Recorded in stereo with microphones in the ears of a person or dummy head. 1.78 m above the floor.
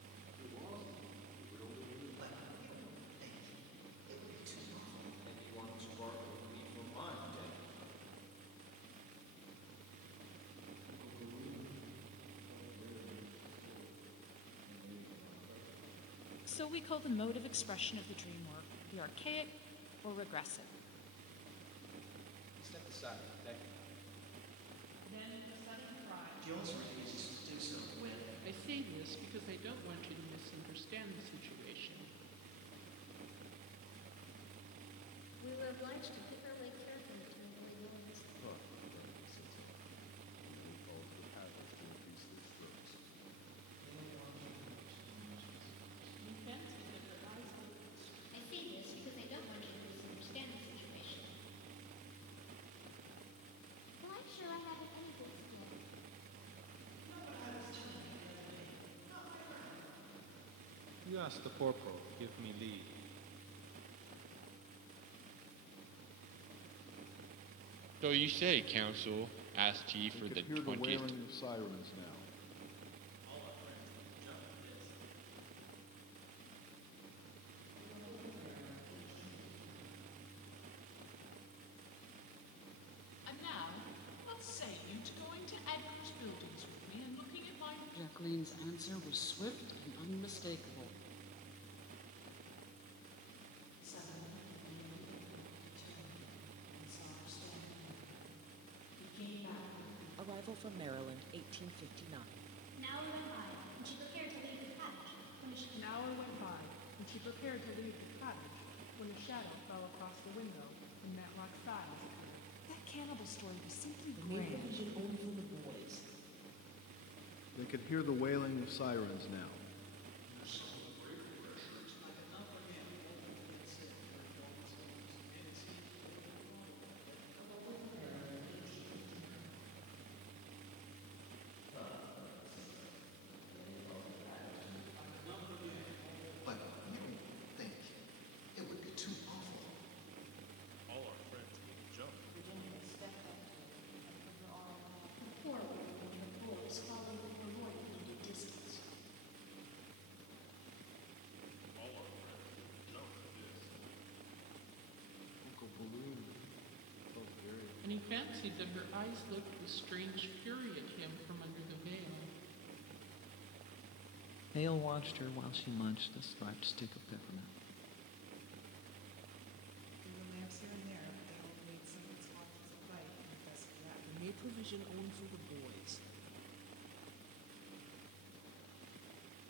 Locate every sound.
0.3 s a man speaking: 30° right (ahead or behind), 5 m; by 2.1 s centre (ahead or behind), 4 m
2.2 s a man speaking: 65° right (ahead or behind), 7.5 m
5.2 s a man speaking: 30° left (ahead or behind), 5 m
10.9 s a man speaking: 65° right (ahead or behind), 4 m
16.5 s a woman speaking: 35° left (ahead or behind), 0.6 m
22.6 s a man speaking: 5° left (ahead or behind), 2.5 m
25.0 s a woman speaking: 50° right (ahead or behind), 2 m
26.4 s a man speaking: 85° right, 3 m
28.4 s a woman speaking: 55° right (ahead or behind), 1.1 m
35.4 s a woman speaking: 70° left (ahead or behind), 1.9 m
38.4 s a man speaking: 60° left (ahead or behind), 1.0 m
43.8 s a man speaking: 60° right (ahead or behind), 8.5 m
46.2 s a woman speaking: 30° right (ahead or behind), 3.5 m
48.3 s a woman speaking: 40° left (ahead or behind), 4.5 m
54.0 s a woman speaking: 70° left (ahead or behind), 1.3 m
56.9 s a woman speaking: 60° right (ahead or behind), 7.5 m
61.0 s a man speaking: 65° right (ahead or behind), 0.7 m
68.0 s a man speaking: 45° right (ahead or behind), 0.6 m
70.1 s a man speaking: 20° left (ahead or behind), 1.1 m
73.3 s a man speaking: 70° right (ahead or behind), 3 m
77.8 s a woman speaking: 40° right (ahead or behind), 5.5 m
83.3 s a woman speaking: 70° left (ahead or behind), 2 m
88.0 s a woman speaking: 20° left (ahead or behind), 1.2 m
93.8 s a woman speaking: 55° left (ahead or behind), 4.5 m
100.2 s a woman speaking: 25° right (ahead or behind), 0.7 m
102.8 s a woman speaking: 55° right (ahead or behind), 3 m
105.7 s a woman speaking: 60° left (ahead or behind), 1.1 m
112.7 s a woman speaking: 45° left (ahead or behind), 1.0 m
114.2 s a woman speaking: 20° right (ahead or behind), 2.5 m
117.5 s a man speaking: 45° left (ahead or behind), 0.8 m
120.2 s a man speaking: 70° right (ahead or behind), 6.5 m
122.0 s a man speaking: 60° left (ahead or behind), 4 m
127.4 s a woman speaking: 75° right (ahead or behind), 8.5 m
131.7 s a man speaking: 35° left (ahead or behind), 8.5 m
134.9 s a man speaking: 30° right (ahead or behind), 5.5 m
136.4 s a man speaking: 85° left, 3.5 m
140.9 s a man speaking: 50° right (ahead or behind), 1.3 m
142.3 s a woman speaking: 25° right (ahead or behind), 4.5 m
145.2 s a woman speaking: 65° left (ahead or behind), 4 m
151.8 s a man speaking: 30° left (ahead or behind), 3 m
155.4 s a man speaking: 45° left (ahead or behind), 1.6 m
157.8 s a woman speaking: 55° right (ahead or behind), 2 m
164.5 s a man speaking: 40° left (ahead or behind), 0.5 m
170.0 s a woman speaking: 45° right (ahead or behind), 2.0 m
174.1 s a woman speaking: 65° right (ahead or behind), 0.8 m